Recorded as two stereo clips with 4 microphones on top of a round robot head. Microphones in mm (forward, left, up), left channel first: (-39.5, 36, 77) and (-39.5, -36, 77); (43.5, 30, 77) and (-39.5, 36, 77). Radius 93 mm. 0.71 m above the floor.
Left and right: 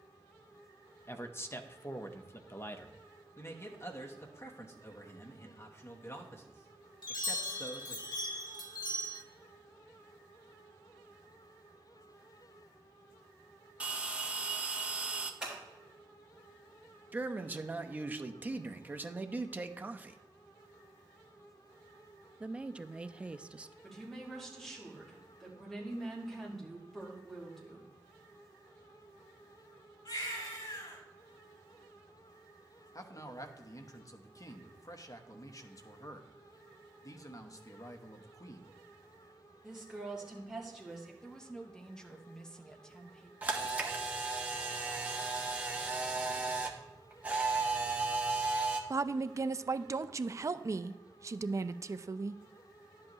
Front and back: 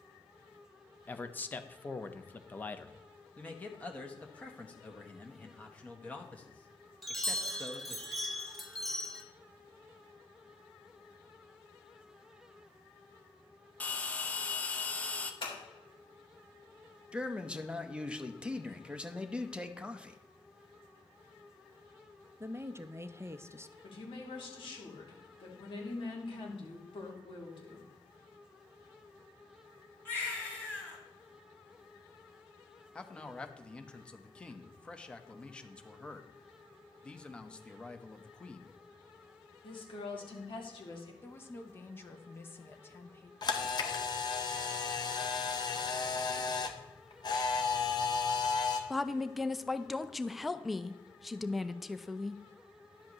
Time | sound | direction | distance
1.1 | a man speaking | 55° left | 0.9 m
3.4 | a man speaking | 65° left | 1.3 m
7.0 | a chime | 85° left | 1.7 m
13.8 | a bell | 50° right | 0.9 m
15.4 | scissors | 10° right | 3 m
17.1 | a man speaking | 120° right | 0.7 m
22.4 | a woman speaking | 155° right | 0.5 m
23.8 | a woman speaking | straight ahead | 2.5 m
30.1 | a baby crying | 65° left | 5 m
33.0 | a man speaking | 75° left | 1.0 m
39.6 | a woman speaking | 10° right | 2 m
41.2 | a woman speaking | 20° left | 1.1 m
43.4 | a camera shutter | 25° right | 1.1 m
48.9 | a woman speaking | 95° right | 0.5 m